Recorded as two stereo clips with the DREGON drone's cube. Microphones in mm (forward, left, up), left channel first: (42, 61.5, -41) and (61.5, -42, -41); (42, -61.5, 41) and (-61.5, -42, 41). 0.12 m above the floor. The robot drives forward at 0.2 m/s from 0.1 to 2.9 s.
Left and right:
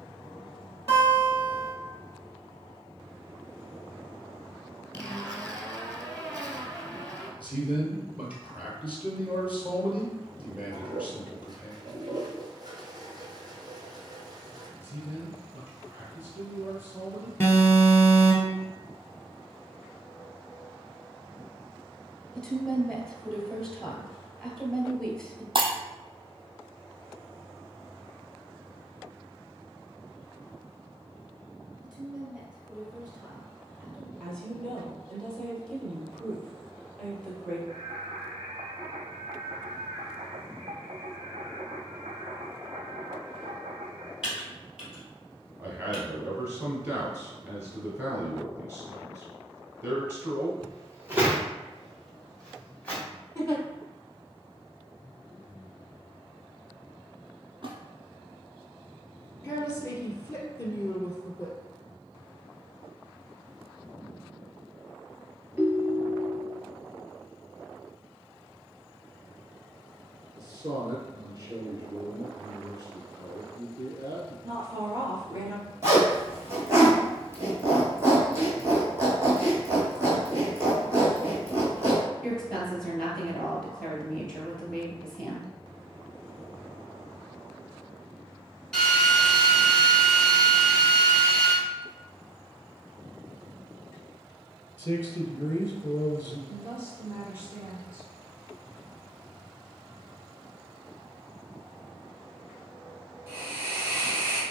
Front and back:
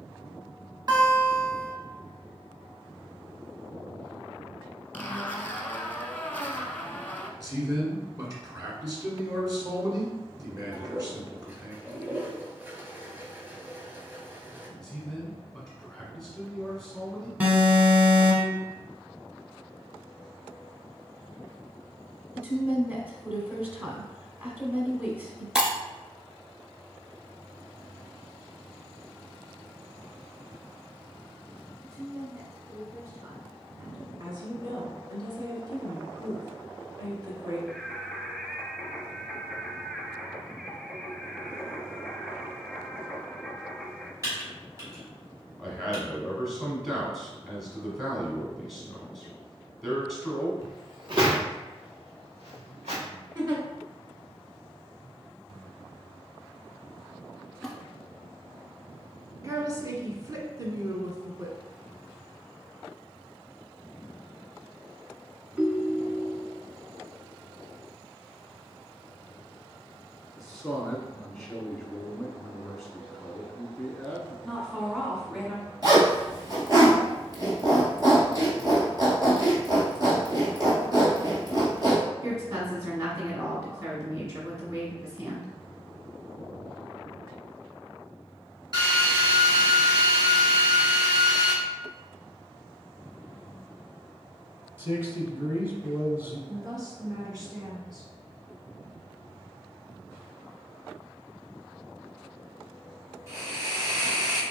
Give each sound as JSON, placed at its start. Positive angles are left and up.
{"t": 0.9, "sound": "a guitar", "azimuth_deg": 150, "distance_m": 1.3}
{"t": 4.9, "sound": "a zipper", "azimuth_deg": 40, "distance_m": 0.9}
{"t": 7.4, "sound": "a man speaking", "azimuth_deg": -150, "distance_m": 1.5}
{"t": 10.7, "sound": "a toilet flushing", "azimuth_deg": -120, "distance_m": 0.9}
{"t": 14.8, "sound": "a man speaking", "azimuth_deg": -85, "distance_m": 1.3}
{"t": 17.4, "sound": "an alarm", "azimuth_deg": 125, "distance_m": 1.0}
{"t": 22.4, "sound": "a woman speaking", "azimuth_deg": 170, "distance_m": 1.1}
{"t": 25.6, "sound": "breaking glass", "azimuth_deg": -110, "distance_m": 0.8}
{"t": 31.8, "sound": "a woman speaking", "azimuth_deg": -160, "distance_m": 1.9}
{"t": 34.2, "sound": "a woman speaking", "azimuth_deg": 175, "distance_m": 1.6}
{"t": 37.7, "sound": "singing", "azimuth_deg": -100, "distance_m": 0.6}
{"t": 44.2, "sound": "typing on a keyboard", "azimuth_deg": -160, "distance_m": 1.9}
{"t": 45.6, "sound": "a man speaking", "azimuth_deg": -100, "distance_m": 1.1}
{"t": 50.6, "sound": "footsteps", "azimuth_deg": -135, "distance_m": 1.5}
{"t": 53.4, "sound": "a giggle", "azimuth_deg": 150, "distance_m": 0.9}
{"t": 57.6, "sound": "a splash", "azimuth_deg": -95, "distance_m": 1.0}
{"t": 59.4, "sound": "a woman speaking", "azimuth_deg": 140, "distance_m": 1.4}
{"t": 65.6, "sound": "a ringtone", "azimuth_deg": -125, "distance_m": 0.7}
{"t": 70.4, "sound": "a man speaking", "azimuth_deg": -100, "distance_m": 1.5}
{"t": 74.4, "sound": "a woman speaking", "azimuth_deg": -110, "distance_m": 1.5}
{"t": 75.8, "sound": "a zipper", "azimuth_deg": -140, "distance_m": 1.9}
{"t": 82.2, "sound": "a woman speaking", "azimuth_deg": 180, "distance_m": 1.8}
{"t": 88.7, "sound": "a drill", "azimuth_deg": 180, "distance_m": 2.0}
{"t": 94.8, "sound": "a man speaking", "azimuth_deg": 135, "distance_m": 1.1}
{"t": 96.5, "sound": "a woman speaking", "azimuth_deg": -145, "distance_m": 1.9}
{"t": 103.3, "sound": "a hiss", "azimuth_deg": -140, "distance_m": 1.7}